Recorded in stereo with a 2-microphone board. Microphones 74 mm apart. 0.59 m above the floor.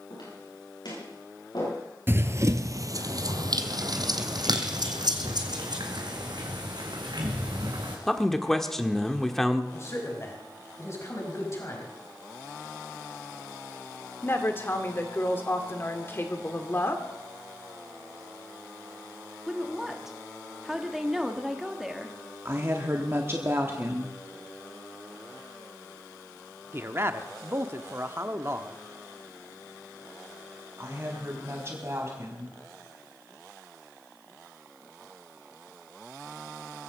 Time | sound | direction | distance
0.1 | footsteps | 75° left (ahead or behind) | 10 m
2.1 | running footsteps | 30° right (ahead or behind) | 0.7 m
8.1 | a man speaking | 5° left (ahead or behind) | 1.4 m
9.7 | a man speaking | 40° left (ahead or behind) | 4.5 m
14.2 | a woman speaking | 30° left (ahead or behind) | 1.9 m
19.5 | a woman speaking | 5° right (ahead or behind) | 1.2 m
22.4 | a woman speaking | 35° right (ahead or behind) | 1.4 m
26.7 | a man speaking | 35° right (ahead or behind) | 1.0 m
30.8 | a woman speaking | 40° right (ahead or behind) | 4.5 m